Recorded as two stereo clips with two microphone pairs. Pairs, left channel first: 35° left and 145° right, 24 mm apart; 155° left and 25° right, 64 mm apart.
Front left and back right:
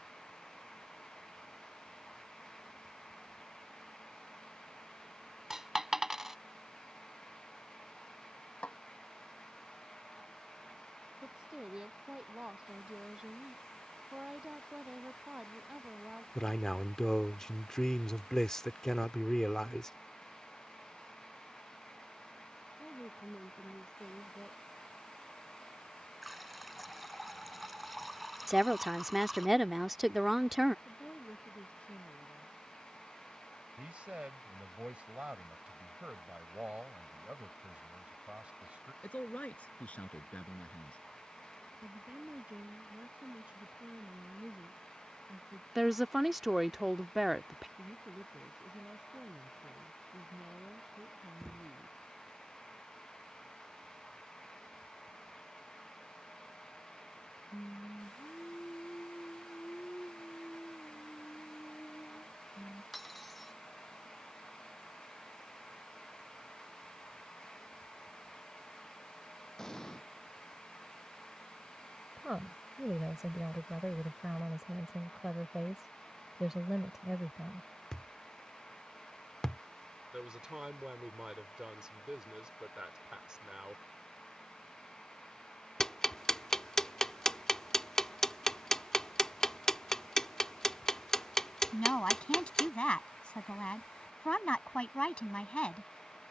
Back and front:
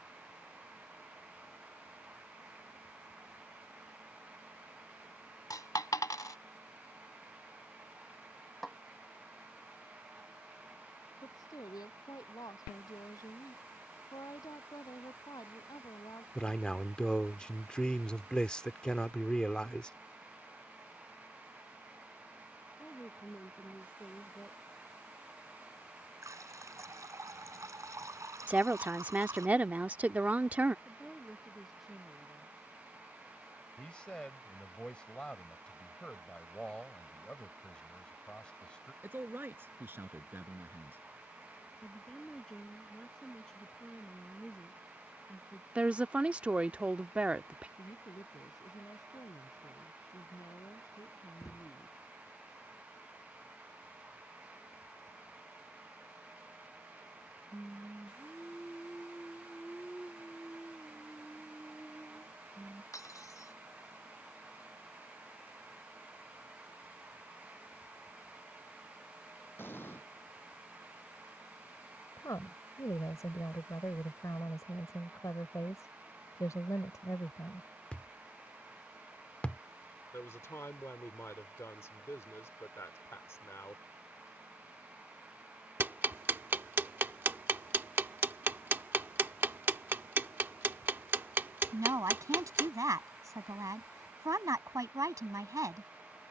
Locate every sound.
5.5 s a dropped coin: 145° left
8.6 s a snare drum: 70° left
11.2 s a woman speaking: 165° left
16.4 s a man speaking: 90° left
22.8 s a woman speaking: 95° left
26.2 s a running tap: 55° right
28.5 s a woman speaking: 65° right
30.9 s a woman speaking: 65° left
33.8 s a man speaking: 130° right
39.0 s a man speaking: 35° left
41.8 s a woman speaking: 125° right
45.8 s a woman speaking: 65° right
47.8 s a woman speaking: 155° left
51.4 s a thud: 130° left
57.5 s singing: 60° left
62.9 s cutlery clinking: 125° left
69.6 s an explosion: 105° left
72.2 s a woman speaking: 145° left
77.9 s a thud: 90° left
80.1 s a man speaking: 175° left
85.8 s ticking: 5° right
91.7 s a woman speaking: 5° left